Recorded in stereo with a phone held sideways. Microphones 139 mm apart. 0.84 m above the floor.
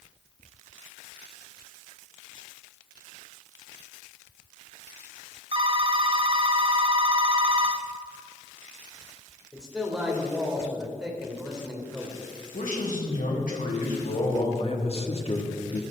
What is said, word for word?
It still lined the walls with a thick and glistening coat. Bushes and young trees were all on land, sister.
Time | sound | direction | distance
5.5 | a phone ringing | 40° right (ahead or behind) | 0.9 m
9.5 | a man speaking | 5° right (ahead or behind) | 3 m
12.5 | a man speaking | 75° left (ahead or behind) | 4 m
14.6 | a man speaking | 45° left (ahead or behind) | 1.6 m